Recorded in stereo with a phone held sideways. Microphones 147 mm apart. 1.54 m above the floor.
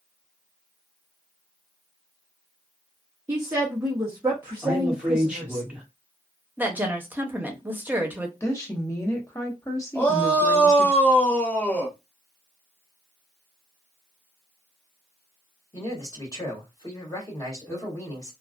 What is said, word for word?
He said we was representing I'm afraid prisoners. She would. That generous temperament was stirred to a... Does she mean it? Cried Percy. Oh! You know this to be true, for you have recognized overweening's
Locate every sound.
3.3 s a woman speaking: 15° right (ahead or behind), 0.7 m
4.6 s a man speaking: 10° right (ahead or behind), 1.1 m
6.6 s a woman speaking: 10° right (ahead or behind), 0.7 m
8.4 s a woman speaking: 20° left (ahead or behind), 0.9 m
9.9 s a shout: 10° left (ahead or behind), 0.9 m
15.7 s a man speaking: 20° left (ahead or behind), 1.2 m